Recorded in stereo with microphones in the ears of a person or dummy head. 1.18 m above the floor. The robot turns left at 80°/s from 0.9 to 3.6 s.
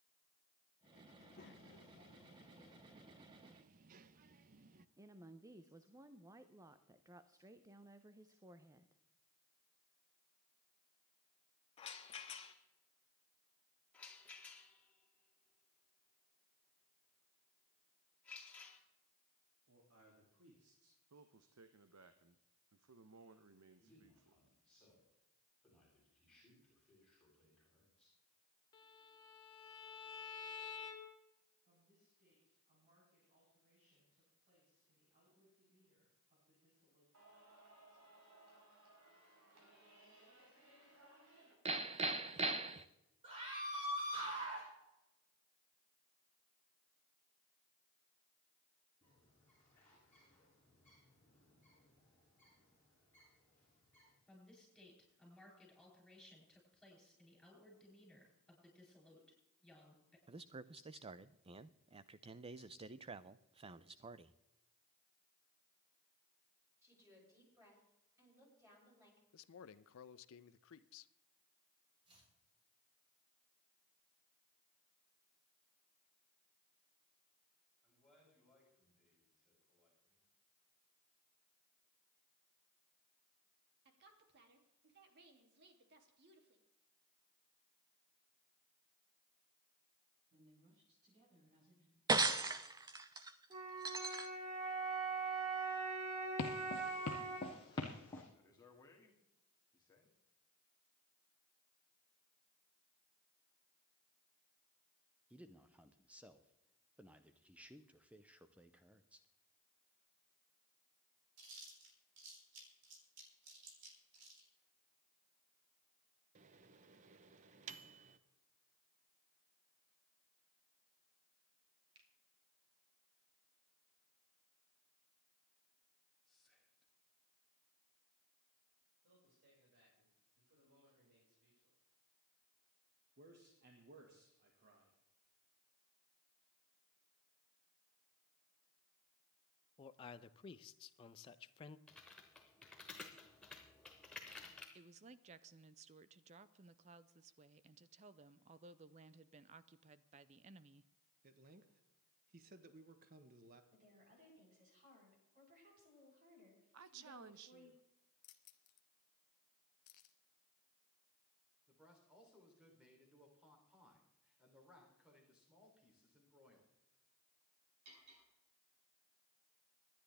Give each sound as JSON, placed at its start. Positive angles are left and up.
{"t": 1.1, "sound": "a child speaking", "azimuth_deg": 150, "distance_m": 0.9}
{"t": 5.0, "sound": "a woman speaking", "side_deg": -15, "distance_m": 0.6}
{"t": 11.8, "sound": "a rattle", "side_deg": 35, "distance_m": 1.0}
{"t": 13.9, "sound": "a rattle", "side_deg": 5, "distance_m": 2.5}
{"t": 19.7, "sound": "a man speaking", "side_deg": -80, "distance_m": 2.5}
{"t": 21.1, "sound": "a man speaking", "side_deg": -75, "distance_m": 0.8}
{"t": 23.8, "sound": "a man speaking", "side_deg": 10, "distance_m": 9.0}
{"t": 28.7, "sound": "a violin", "side_deg": 25, "distance_m": 1.0}
{"t": 31.6, "sound": "a woman speaking", "side_deg": -30, "distance_m": 9.5}
{"t": 37.1, "sound": "singing", "side_deg": -75, "distance_m": 4.5}
{"t": 41.6, "sound": "hammering", "side_deg": -30, "distance_m": 0.5}
{"t": 43.2, "sound": "a scream", "side_deg": -30, "distance_m": 5.5}
{"t": 49.0, "sound": "a bird", "side_deg": 15, "distance_m": 7.0}
{"t": 54.3, "sound": "a woman speaking", "side_deg": 0, "distance_m": 9.0}
{"t": 60.3, "sound": "a man speaking", "side_deg": -25, "distance_m": 0.5}
{"t": 66.8, "sound": "a woman speaking", "side_deg": -20, "distance_m": 7.5}
{"t": 69.3, "sound": "a man speaking", "side_deg": 70, "distance_m": 0.7}
{"t": 72.0, "sound": "chopping", "side_deg": -35, "distance_m": 4.0}
{"t": 77.8, "sound": "a man speaking", "side_deg": 5, "distance_m": 8.0}
{"t": 83.8, "sound": "a woman speaking", "side_deg": -60, "distance_m": 2.5}
{"t": 90.3, "sound": "a woman speaking", "side_deg": -55, "distance_m": 8.5}
{"t": 92.1, "sound": "breaking glass", "side_deg": -15, "distance_m": 0.6}
{"t": 93.5, "sound": "a flute", "side_deg": -25, "distance_m": 3.0}
{"t": 96.4, "sound": "footsteps", "side_deg": 50, "distance_m": 1.8}
{"t": 98.3, "sound": "a man speaking", "side_deg": 25, "distance_m": 2.5}
{"t": 105.3, "sound": "a man speaking", "side_deg": -5, "distance_m": 0.8}
{"t": 111.4, "sound": "chewing", "side_deg": -85, "distance_m": 5.5}
{"t": 116.3, "sound": "a microwave", "side_deg": -40, "distance_m": 0.9}
{"t": 122.0, "sound": "a finger snap", "side_deg": -30, "distance_m": 2.5}
{"t": 126.2, "sound": "whispering", "side_deg": 5, "distance_m": 2.5}
{"t": 129.0, "sound": "a man speaking", "side_deg": -75, "distance_m": 6.0}
{"t": 133.2, "sound": "a man speaking", "side_deg": -45, "distance_m": 1.8}
{"t": 139.8, "sound": "a man speaking", "side_deg": 25, "distance_m": 0.6}
{"t": 141.9, "sound": "typing on a keyboard", "side_deg": 5, "distance_m": 0.9}
{"t": 144.8, "sound": "a woman speaking", "side_deg": -30, "distance_m": 0.6}
{"t": 151.2, "sound": "a man speaking", "side_deg": -50, "distance_m": 1.2}
{"t": 153.7, "sound": "a woman speaking", "side_deg": -55, "distance_m": 10.0}
{"t": 156.7, "sound": "a woman speaking", "side_deg": -75, "distance_m": 0.9}
{"t": 158.2, "sound": "keys jangling", "side_deg": 50, "distance_m": 0.7}
{"t": 161.7, "sound": "a man speaking", "side_deg": 0, "distance_m": 3.5}
{"t": 167.8, "sound": "cutlery clinking", "side_deg": -55, "distance_m": 8.5}